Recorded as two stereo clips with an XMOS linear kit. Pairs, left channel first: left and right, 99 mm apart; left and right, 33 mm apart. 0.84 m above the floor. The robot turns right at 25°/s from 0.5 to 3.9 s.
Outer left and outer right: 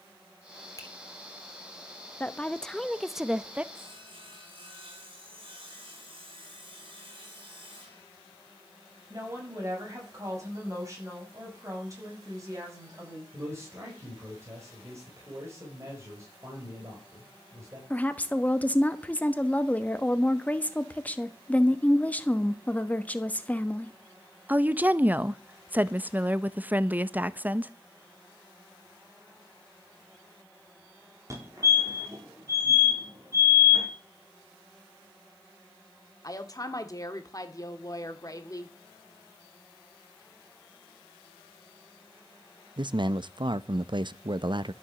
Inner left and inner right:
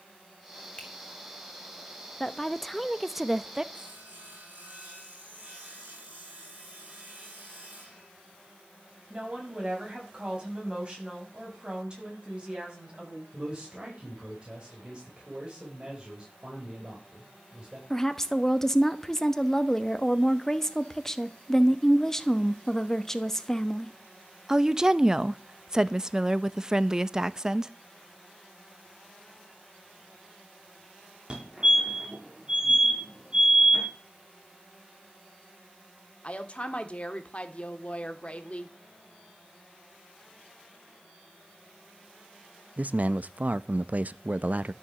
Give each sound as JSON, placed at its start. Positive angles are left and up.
{"t": 0.8, "sound": "a finger snap", "side_deg": 35, "distance_m": 3.0}
{"t": 2.2, "sound": "a woman speaking", "azimuth_deg": 160, "distance_m": 0.6}
{"t": 3.7, "sound": "sawing", "side_deg": -60, "distance_m": 5.0}
{"t": 9.1, "sound": "a woman speaking", "side_deg": -30, "distance_m": 6.0}
{"t": 13.3, "sound": "a man speaking", "side_deg": -30, "distance_m": 5.0}
{"t": 17.9, "sound": "a woman speaking", "side_deg": 15, "distance_m": 1.1}
{"t": 24.5, "sound": "a woman speaking", "side_deg": -20, "distance_m": 0.6}
{"t": 31.3, "sound": "a fire alarm", "side_deg": -30, "distance_m": 4.0}
{"t": 36.2, "sound": "a woman speaking", "side_deg": 35, "distance_m": 1.8}
{"t": 42.8, "sound": "a man speaking", "side_deg": -50, "distance_m": 0.5}